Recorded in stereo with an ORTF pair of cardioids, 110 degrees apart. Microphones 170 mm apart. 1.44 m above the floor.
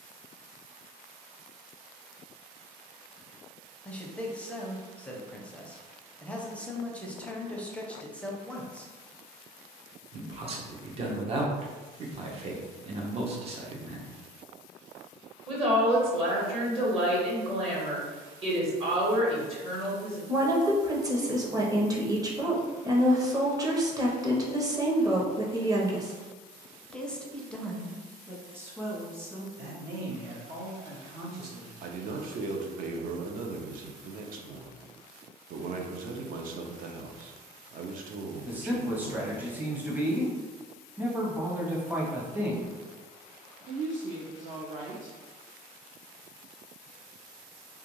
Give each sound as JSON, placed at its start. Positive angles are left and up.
{"t": 3.9, "sound": "a man speaking", "azimuth_deg": 5, "distance_m": 0.5}
{"t": 10.1, "sound": "a man speaking", "azimuth_deg": -35, "distance_m": 0.6}
{"t": 15.5, "sound": "a woman speaking", "azimuth_deg": -35, "distance_m": 1.2}
{"t": 20.3, "sound": "a woman speaking", "azimuth_deg": -20, "distance_m": 0.8}
{"t": 26.9, "sound": "a woman speaking", "azimuth_deg": 5, "distance_m": 0.6}
{"t": 28.3, "sound": "a woman speaking", "azimuth_deg": -15, "distance_m": 1.0}
{"t": 29.6, "sound": "a man speaking", "azimuth_deg": -70, "distance_m": 0.9}
{"t": 31.8, "sound": "a man speaking", "azimuth_deg": -55, "distance_m": 0.6}
{"t": 38.5, "sound": "a man speaking", "azimuth_deg": -10, "distance_m": 0.8}
{"t": 43.7, "sound": "a woman speaking", "azimuth_deg": -45, "distance_m": 0.5}